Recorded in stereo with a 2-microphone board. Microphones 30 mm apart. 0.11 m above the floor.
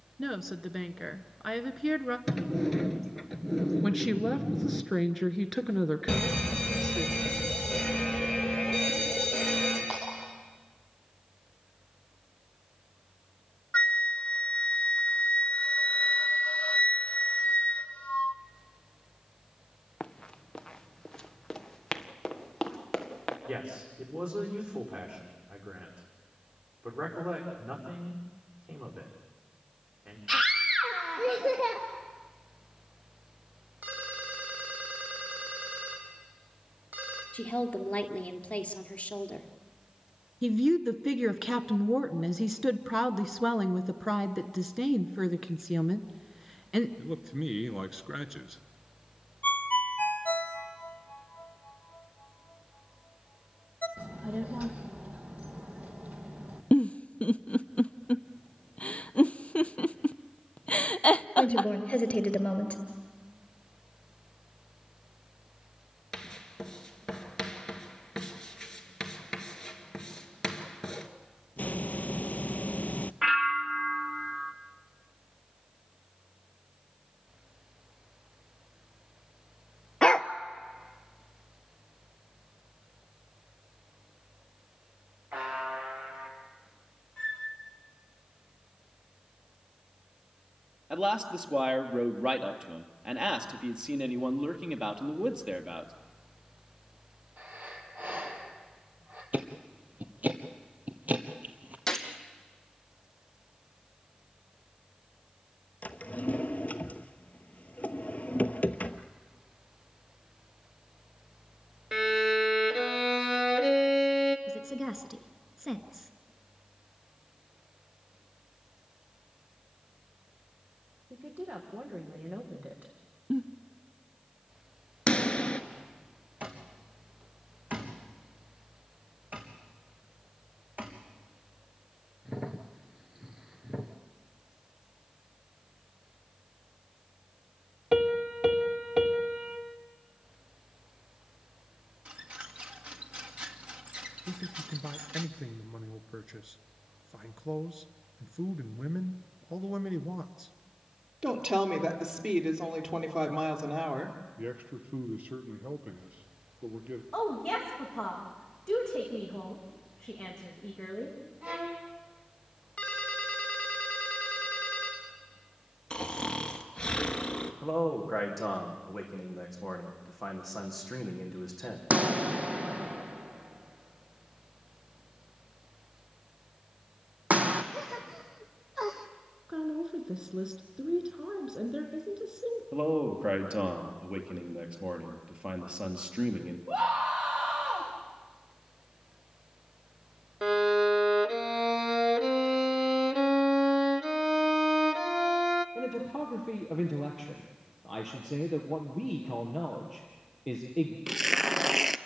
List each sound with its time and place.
0.2 s a woman speaking: 10° right (ahead or behind), 1.1 m
2.3 s a sliding door: centre (ahead or behind), 1.4 m
3.8 s a woman speaking: centre (ahead or behind), 1.3 m
6.1 s a fire alarm: 15° left (ahead or behind), 4.5 m
9.9 s a clap: 45° right (ahead or behind), 8 m
13.7 s a flute: 40° left (ahead or behind), 0.6 m
20.0 s running footsteps: 30° left (ahead or behind), 0.8 m; by 23.4 s 10° left (ahead or behind), 2.5 m
23.5 s a man speaking: 50° right (ahead or behind), 6 m
30.3 s a scream: 25° right (ahead or behind), 1.6 m
33.8 s a ringtone: 75° right (ahead or behind), 3.5 m
37.3 s a woman speaking: 45° left (ahead or behind), 2.0 m
40.4 s a woman speaking: 5° right (ahead or behind), 1.1 m
47.0 s a man speaking: 10° right (ahead or behind), 1.1 m
49.4 s a ringtone: 60° left (ahead or behind), 1.6 m
54.0 s a child speaking: 60° right (ahead or behind), 3 m
56.7 s a giggle: 45° left (ahead or behind), 0.5 m
61.4 s a woman speaking: 45° left (ahead or behind), 1.6 m
66.1 s writing: 15° left (ahead or behind), 2.0 m
71.6 s a hiss: 65° left (ahead or behind), 0.5 m
73.2 s a bell: 10° right (ahead or behind), 1.0 m
80.0 s a dog barking: 25° left (ahead or behind), 0.8 m
85.3 s a buzzer: 80° right, 7.5 m
87.2 s a flute: 40° left (ahead or behind), 7.5 m
90.9 s a man speaking: 30° right (ahead or behind), 1.9 m
97.4 s breathing: 65° right (ahead or behind), 3.5 m
99.3 s ticking: 55° right (ahead or behind), 1.6 m
101.9 s a gunshot: 20° left (ahead or behind), 2.5 m
105.8 s a drawer: 55° left (ahead or behind), 0.9 m
111.9 s a violin: 15° right (ahead or behind), 1.7 m
114.5 s a woman speaking: 5° right (ahead or behind), 1.5 m
121.1 s a woman speaking: 70° right (ahead or behind), 5.5 m
123.3 s a giggle: 30° right (ahead or behind), 1.5 m
125.1 s a pop: 35° left (ahead or behind), 1.2 m
126.4 s an alarm clock: 65° right (ahead or behind), 3.5 m
132.2 s a crack: 15° right (ahead or behind), 1.4 m
137.9 s a piano: 20° right (ahead or behind), 2.0 m
142.1 s a squeak: 45° right (ahead or behind), 2.5 m
144.3 s a man speaking: 15° right (ahead or behind), 1.1 m
151.2 s a woman speaking: 30° right (ahead or behind), 2.5 m
154.4 s a man speaking: 55° right (ahead or behind), 1.9 m
157.1 s a woman speaking: 15° left (ahead or behind), 7.5 m
161.4 s a violin: 55° right (ahead or behind), 5 m
162.8 s a ringtone: 35° left (ahead or behind), 6.5 m
165.9 s snoring: 25° left (ahead or behind), 1.6 m
167.6 s a man speaking: 5° left (ahead or behind), 5 m
171.9 s a pop: 55° right (ahead or behind), 1.7 m
177.7 s a gasp: 15° right (ahead or behind), 2.5 m
179.5 s a woman speaking: 25° right (ahead or behind), 4 m
182.7 s a man speaking: 35° right (ahead or behind), 2.5 m
186.7 s a scream: 65° right (ahead or behind), 8 m
190.4 s a violin: 15° right (ahead or behind), 0.8 m
195.8 s a man speaking: centre (ahead or behind), 2.5 m
201.1 s tearing paper: 10° right (ahead or behind), 0.7 m